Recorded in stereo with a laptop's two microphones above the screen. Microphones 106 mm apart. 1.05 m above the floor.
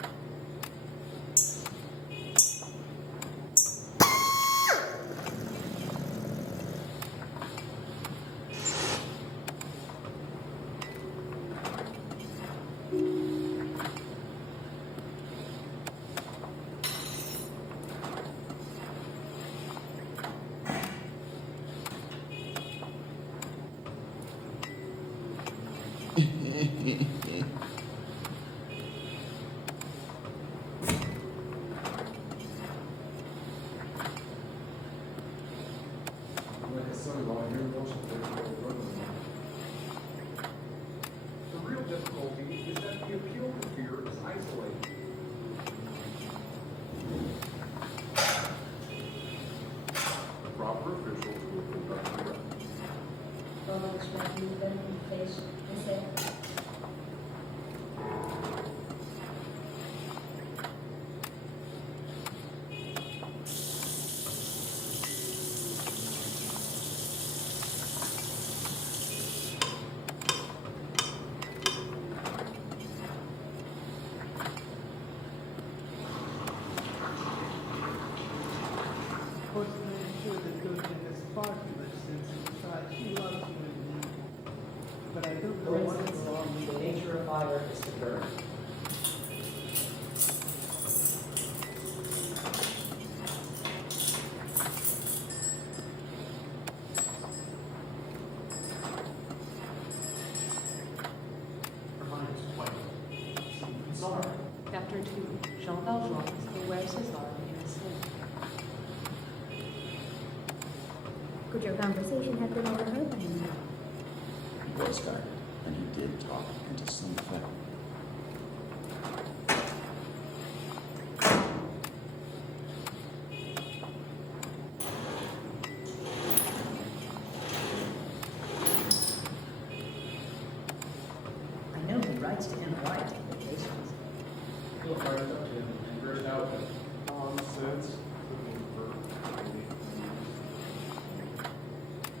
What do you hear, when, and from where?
1.4 s hammering: 60° left (ahead or behind), 1.6 m
4.0 s a drill: 30° left (ahead or behind), 0.7 m
8.5 s dripping: 30° right (ahead or behind), 0.9 m
12.9 s a ringtone: 5° left (ahead or behind), 2.5 m
16.8 s cutlery clinking: 75° right (ahead or behind), 1.5 m
20.3 s a cupboard door: 20° right (ahead or behind), 1.3 m
26.2 s laughter: 55° right (ahead or behind), 0.5 m
30.8 s tearing paper: 20° left (ahead or behind), 1.2 m
36.5 s a man speaking: 10° right (ahead or behind), 5.5 m
41.5 s a man speaking: 25° left (ahead or behind), 5 m
46.9 s a camera shutter: 10° left (ahead or behind), 4 m
50.4 s a man speaking: 25° right (ahead or behind), 1.2 m
53.7 s a woman speaking: 50° left (ahead or behind), 2.5 m
56.2 s crumpling: 25° left (ahead or behind), 5.5 m
58.0 s a piano: 10° left (ahead or behind), 3 m
63.5 s a running tap: 75° right (ahead or behind), 1.9 m
69.6 s ticking: centre (ahead or behind), 0.7 m
76.0 s boiling: 65° left (ahead or behind), 3.5 m
79.3 s a man speaking: 40° left (ahead or behind), 0.8 m
85.7 s a man speaking: centre (ahead or behind), 2.5 m
88.9 s keys jangling: 40° right (ahead or behind), 2.0 m
95.3 s a bell: 20° right (ahead or behind), 2.5 m
102.0 s a man speaking: 25° right (ahead or behind), 4 m
104.7 s a woman speaking: 5° right (ahead or behind), 1.9 m
111.5 s a woman speaking: 20° left (ahead or behind), 0.7 m
114.7 s a man speaking: 60° left (ahead or behind), 1.1 m
119.5 s a door slam: 25° left (ahead or behind), 0.5 m
124.8 s a sliding door: 70° left (ahead or behind), 1.3 m
131.7 s a man speaking: 35° right (ahead or behind), 1.2 m
134.8 s a man speaking: 55° left (ahead or behind), 3.5 m
137.0 s a man speaking: 60° left (ahead or behind), 1.6 m